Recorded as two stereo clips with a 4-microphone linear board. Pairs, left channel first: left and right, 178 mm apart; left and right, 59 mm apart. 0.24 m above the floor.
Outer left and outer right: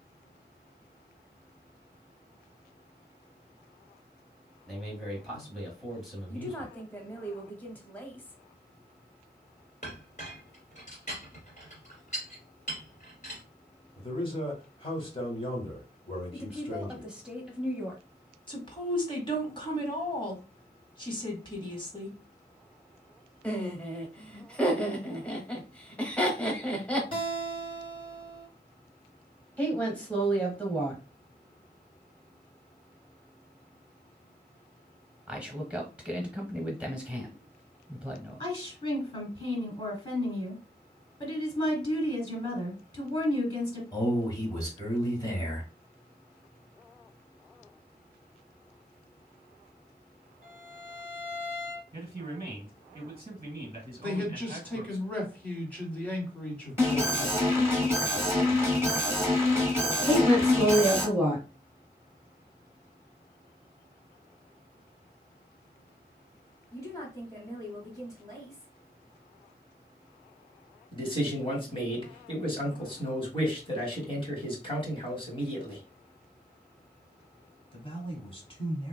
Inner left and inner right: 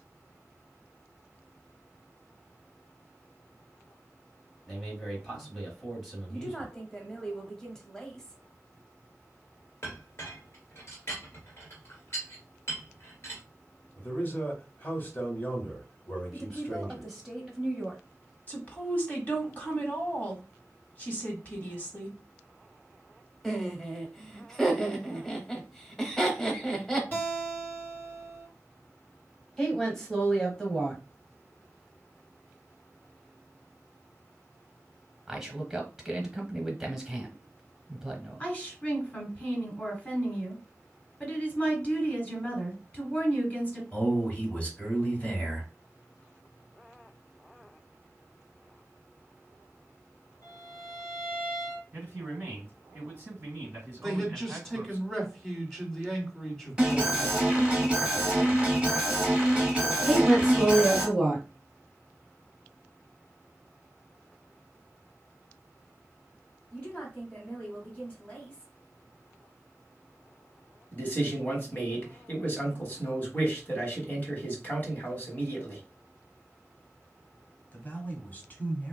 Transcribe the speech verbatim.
They may very possibly afford some amusement. You do not think that Millie will begin to lace? There is a house down yonder where I keep strangers. The people of the state of New York. Suppose they don't come at all, she said piteously. Kate went slowly up the walk. I shall look out to get into company with them as can, replied Noah. I shrink from paining or offending you, but it is my duty as your mother to warn you against a... Oh, he was early there. Yet if he remained, it would simply mean that his they had just taken refuge in the anchorage of... Kate went slowly up the walk. You do not think that Millie will begin to lace? The decision once made, it was Uncle Snow's wish that I should enter his counting house immediately. The valley was too narrow.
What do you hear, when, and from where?
4.7 s a man speaking: centre (ahead or behind), 1.9 m
6.3 s a woman speaking: 10° left (ahead or behind), 1.0 m
9.8 s a clink: 45° left (ahead or behind), 1.9 m
14.0 s a man speaking: 30° left (ahead or behind), 1.4 m
16.3 s a woman speaking: 5° right (ahead or behind), 1.3 m
18.5 s a woman speaking: 25° left (ahead or behind), 1.3 m
23.4 s laughter: 5° left (ahead or behind), 0.9 m
27.1 s a guitar: 30° left (ahead or behind), 2.5 m
29.6 s a woman speaking: 10° left (ahead or behind), 1.3 m
35.3 s a man speaking: 5° right (ahead or behind), 1.0 m
38.4 s a woman speaking: 25° left (ahead or behind), 1.1 m
43.9 s a man speaking: 20° left (ahead or behind), 1.3 m
50.4 s a violin: 70° left (ahead or behind), 1.6 m
51.9 s a man speaking: 30° right (ahead or behind), 1.7 m
54.0 s a man speaking: 10° left (ahead or behind), 1.6 m
56.8 s an alarm: 15° right (ahead or behind), 1.1 m
60.1 s a woman speaking: 10° right (ahead or behind), 1.4 m
66.7 s a woman speaking: 20° left (ahead or behind), 1.5 m
70.9 s a man speaking: 30° left (ahead or behind), 1.5 m
77.7 s a man speaking: 30° left (ahead or behind), 1.1 m